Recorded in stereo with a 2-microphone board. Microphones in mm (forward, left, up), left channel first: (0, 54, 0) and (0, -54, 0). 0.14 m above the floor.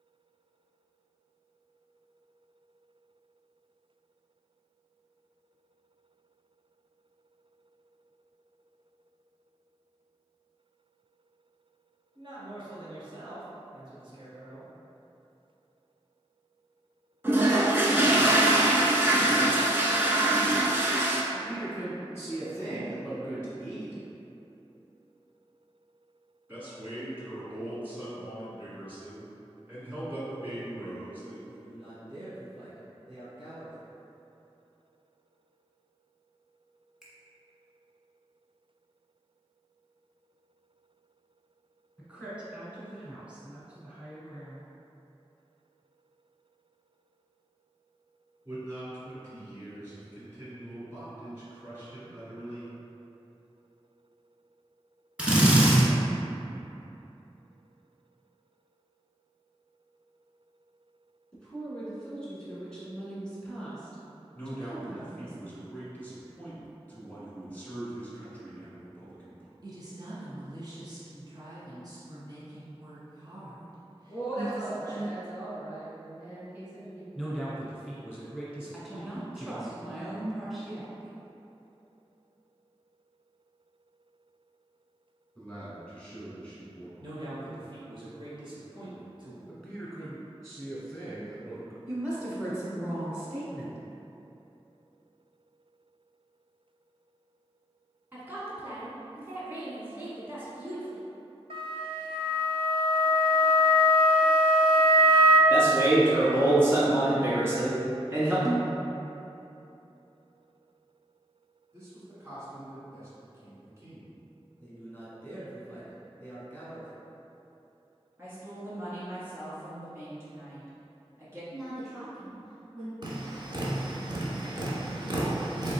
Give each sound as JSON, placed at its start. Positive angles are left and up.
{"t": 12.2, "sound": "a man speaking", "side_deg": -50, "distance_m": 1.8}
{"t": 17.2, "sound": "a toilet flushing", "side_deg": -20, "distance_m": 0.5}
{"t": 21.3, "sound": "a man speaking", "side_deg": 25, "distance_m": 1.5}
{"t": 26.5, "sound": "a man speaking", "side_deg": -20, "distance_m": 1.4}
{"t": 31.5, "sound": "a man speaking", "side_deg": -55, "distance_m": 1.9}
{"t": 37.0, "sound": "a finger snap", "side_deg": -5, "distance_m": 1.1}
{"t": 42.0, "sound": "a woman speaking", "side_deg": -10, "distance_m": 1.3}
{"t": 48.5, "sound": "a man speaking", "side_deg": -20, "distance_m": 1.4}
{"t": 55.2, "sound": "a drill", "side_deg": -10, "distance_m": 0.8}
{"t": 61.3, "sound": "a woman speaking", "side_deg": 10, "distance_m": 1.5}
{"t": 64.3, "sound": "a man speaking", "side_deg": 15, "distance_m": 1.1}
{"t": 69.6, "sound": "a woman speaking", "side_deg": -40, "distance_m": 1.4}
{"t": 74.1, "sound": "a woman speaking", "side_deg": 35, "distance_m": 1.8}
{"t": 77.2, "sound": "a man speaking", "side_deg": 0, "distance_m": 1.3}
{"t": 78.7, "sound": "a woman speaking", "side_deg": 0, "distance_m": 1.1}
{"t": 85.3, "sound": "a man speaking", "side_deg": 10, "distance_m": 1.1}
{"t": 87.0, "sound": "a man speaking", "side_deg": -50, "distance_m": 1.6}
{"t": 89.5, "sound": "a man speaking", "side_deg": 0, "distance_m": 1.2}
{"t": 91.9, "sound": "a woman speaking", "side_deg": -10, "distance_m": 1.1}
{"t": 98.1, "sound": "a woman speaking", "side_deg": -20, "distance_m": 1.1}
{"t": 101.5, "sound": "a flute", "side_deg": -70, "distance_m": 0.5}
{"t": 105.5, "sound": "a man speaking", "side_deg": -20, "distance_m": 1.5}
{"t": 108.5, "sound": "a snare drum", "side_deg": -35, "distance_m": 0.7}
{"t": 111.7, "sound": "a man speaking", "side_deg": -25, "distance_m": 1.4}
{"t": 114.6, "sound": "a man speaking", "side_deg": 20, "distance_m": 1.0}
{"t": 118.2, "sound": "a woman speaking", "side_deg": -25, "distance_m": 1.7}
{"t": 121.5, "sound": "a woman speaking", "side_deg": 0, "distance_m": 1.1}
{"t": 123.0, "sound": "tapping", "side_deg": -45, "distance_m": 0.8}